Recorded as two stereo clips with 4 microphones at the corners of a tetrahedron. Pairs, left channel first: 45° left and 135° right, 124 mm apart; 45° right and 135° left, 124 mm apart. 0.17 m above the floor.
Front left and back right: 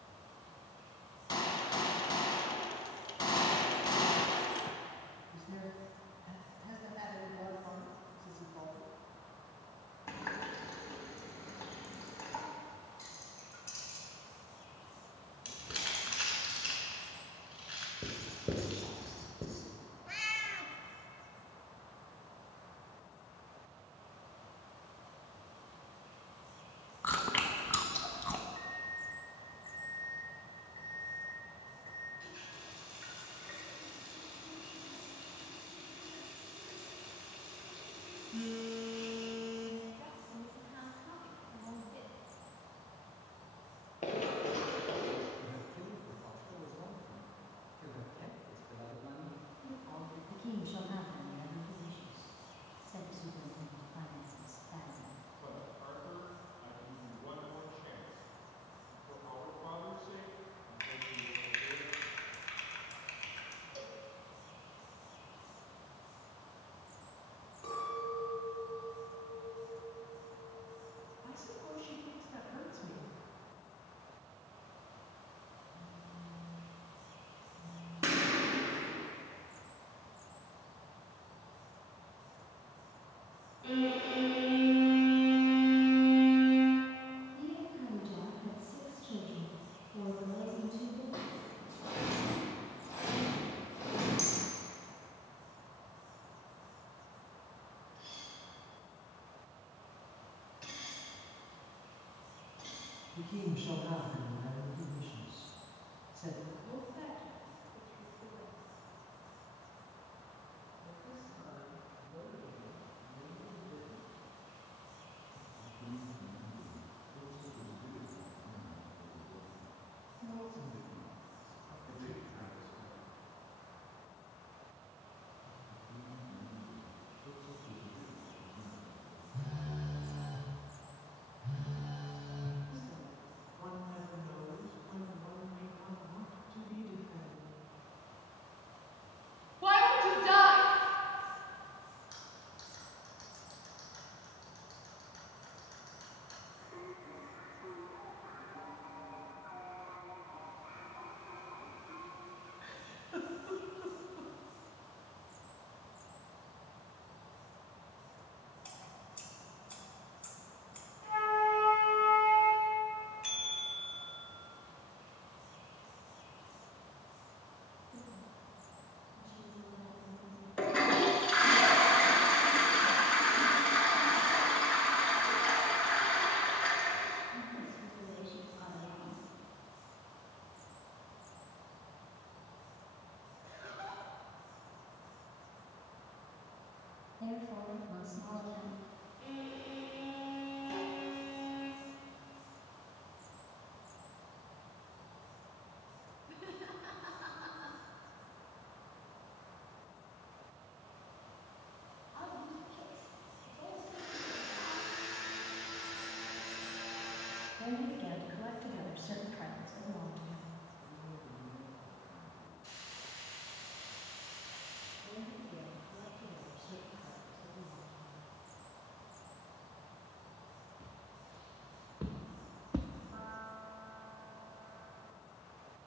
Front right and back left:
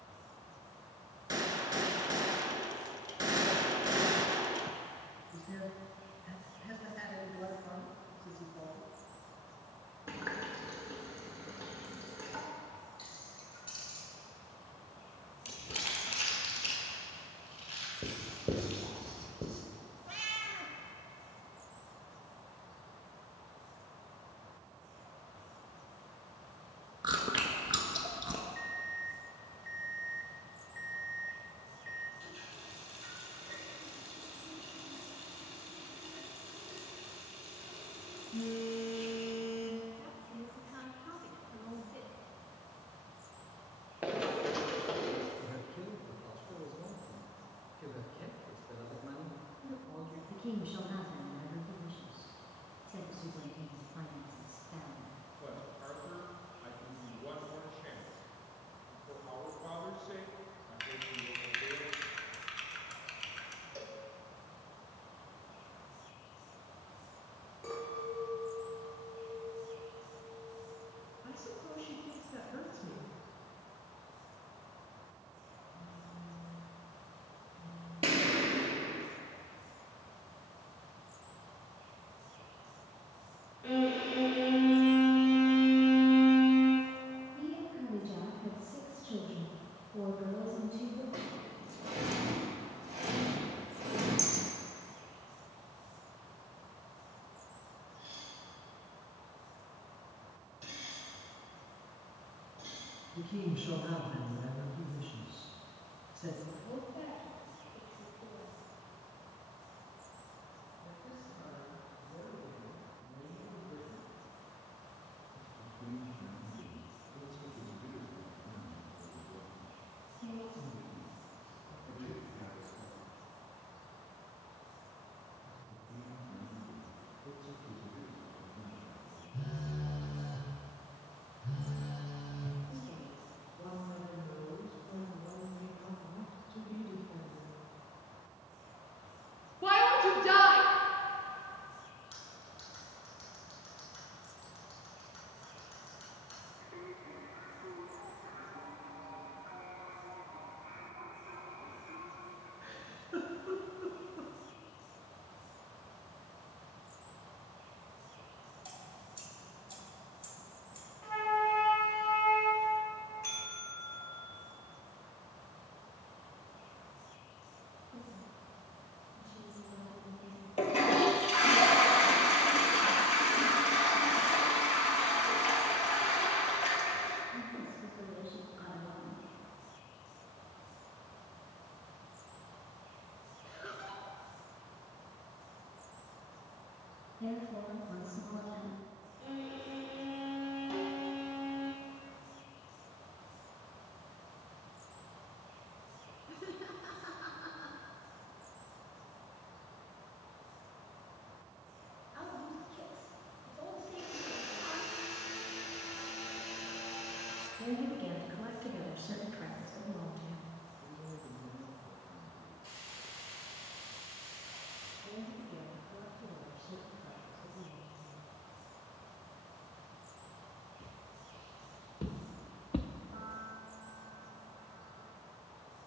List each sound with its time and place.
1.3 s a gunshot: 90° left, 0.5 m
5.3 s a man speaking: 120° right, 1.3 m
10.1 s a running tap: 90° left, 1.0 m
13.0 s keys jangling: 15° right, 1.4 m
15.4 s crumpling: 55° right, 1.6 m
18.0 s writing: 160° left, 1.2 m
20.1 s a cat meowing: 135° left, 0.5 m
27.0 s chewing: 110° left, 0.7 m
28.6 s an alarm clock: 50° left, 0.9 m
32.2 s a running tap: 145° left, 2 m
38.3 s a phone buzzing: 50° right, 1.0 m
40.0 s a woman speaking: straight behind, 1.1 m
44.0 s running footsteps: 60° left, 1.2 m; by 45.3 s 35° left, 3 m
45.4 s a man speaking: 160° right, 1.2 m
50.3 s a woman speaking: 75° left, 1.2 m
55.4 s a woman speaking: 45° left, 1.6 m
60.8 s typing on a keyboard: 45° left, 0.8 m
63.8 s a cowbell: 165° right, 0.6 m
67.6 s a clink: 20° left, 1.8 m
71.2 s a woman speaking: 5° left, 1.4 m
75.7 s a phone buzzing: 5° right, 3 m
78.0 s an explosion: 160° left, 0.7 m
83.6 s a violin: 15° left, 2.0 m
87.3 s a woman speaking: 65° left, 1.8 m
91.1 s a sliding door: 110° left, 1.2 m
98.0 s dishes clattering: 130° left, 3 m
103.1 s a woman speaking: 160° right, 1.6 m
106.4 s a woman speaking: 60° right, 2 m
110.8 s a woman speaking: 60° right, 2.5 m
115.3 s a man speaking: 45° left, 2.5 m
120.2 s a man speaking: 70° right, 2.5 m
121.9 s a man speaking: 15° right, 1.3 m
125.5 s a man speaking: 55° left, 3 m
129.3 s a phone buzzing: 65° right, 2 m
132.7 s a woman speaking: 55° right, 1.9 m
139.6 s a shout: 80° right, 1.1 m
142.1 s cutlery clinking: 10° right, 2 m
146.6 s singing: 145° left, 1.1 m
152.6 s a giggle: 110° left, 1.2 m
158.7 s dripping: 120° left, 1.1 m
161.0 s a flute: 20° left, 3 m
163.2 s a bell: 55° right, 1.2 m
167.9 s a woman speaking: 100° left, 3 m
170.6 s a toilet flushing: 35° right, 1.0 m
177.3 s a woman speaking: 70° left, 1.9 m
183.4 s laughter: 110° right, 1.0 m
187.2 s a woman speaking: 100° right, 1.6 m
189.2 s a violin: 130° left, 2 m
190.7 s a snare drum: 15° right, 2.5 m
196.3 s laughter: 80° right, 1.1 m
202.1 s a woman speaking: 55° left, 1.9 m
203.9 s a blender: 45° right, 1.0 m
207.6 s a woman speaking: 95° left, 1.4 m
210.8 s a man speaking: 55° left, 1.1 m
212.6 s frying: 10° right, 2.5 m
215.0 s a woman speaking: 145° left, 2.5 m
220.8 s footsteps: 55° right, 3 m; by 222.9 s 90° right, 0.5 m
223.1 s a piano: 160° left, 1.5 m